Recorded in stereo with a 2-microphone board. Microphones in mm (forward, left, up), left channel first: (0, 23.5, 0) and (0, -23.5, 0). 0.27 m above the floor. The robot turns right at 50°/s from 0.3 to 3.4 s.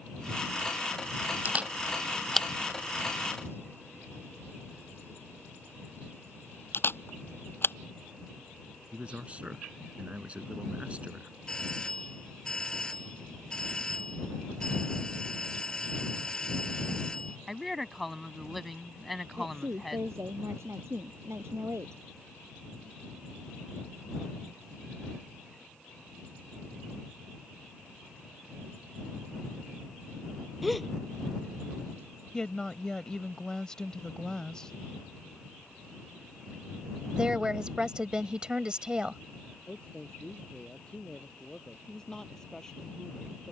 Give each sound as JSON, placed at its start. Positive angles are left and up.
{"t": 1.4, "sound": "a camera shutter", "side_deg": -40}
{"t": 8.9, "sound": "a man speaking", "side_deg": -30}
{"t": 11.5, "sound": "a doorbell", "side_deg": 20}
{"t": 17.5, "sound": "a woman speaking", "side_deg": 0}
{"t": 19.4, "sound": "a woman speaking", "side_deg": -80}
{"t": 30.6, "sound": "a gasp", "side_deg": 0}
{"t": 32.3, "sound": "a woman speaking", "side_deg": 15}
{"t": 37.2, "sound": "a woman speaking", "side_deg": -20}
{"t": 39.7, "sound": "a man speaking", "side_deg": 25}
{"t": 41.9, "sound": "a woman speaking", "side_deg": 15}